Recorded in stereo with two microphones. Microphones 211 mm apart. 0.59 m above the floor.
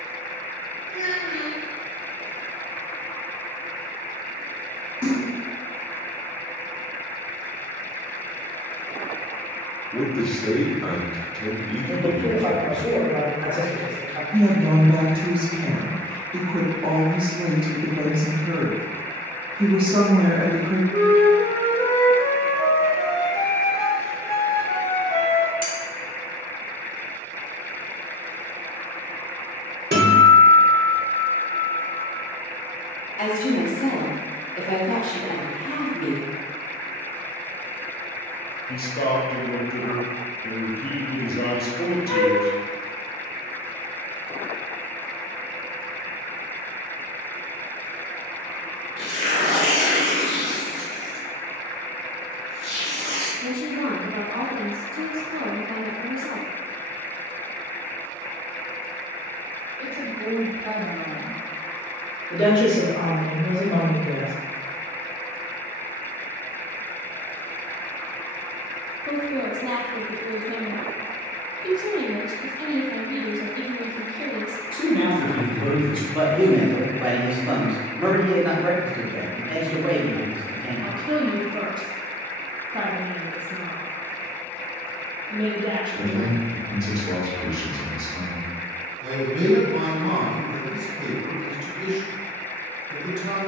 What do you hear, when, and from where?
0.9 s a child speaking: 35° left (ahead or behind), 1.0 m
5.0 s a splash: 5° left (ahead or behind), 1.6 m
9.9 s a man speaking: 5° left (ahead or behind), 0.7 m
11.8 s a man speaking: 5° right (ahead or behind), 1.5 m
14.3 s a woman speaking: 25° right (ahead or behind), 1.2 m
20.9 s a flute: 15° left (ahead or behind), 1.4 m
25.6 s cutlery clinking: 40° right (ahead or behind), 1.0 m
29.9 s a guitar: 50° right (ahead or behind), 0.8 m
33.2 s a woman speaking: 40° left (ahead or behind), 1.0 m
38.7 s a man speaking: 45° left (ahead or behind), 0.8 m
42.1 s a flute: 25° left (ahead or behind), 1.3 m
49.0 s tearing paper: 30° right (ahead or behind), 1.4 m
53.4 s a woman speaking: 40° right (ahead or behind), 1.0 m
59.8 s a woman speaking: 10° right (ahead or behind), 1.9 m
62.3 s a woman speaking: 25° left (ahead or behind), 1.0 m
69.1 s a woman speaking: 20° right (ahead or behind), 0.8 m
74.7 s a man speaking: 20° left (ahead or behind), 1.4 m
76.1 s a man speaking: 5° right (ahead or behind), 1.0 m
80.8 s a woman speaking: 20° right (ahead or behind), 0.7 m
86.0 s a man speaking: 20° left (ahead or behind), 1.2 m
89.0 s a man speaking: 30° right (ahead or behind), 1.5 m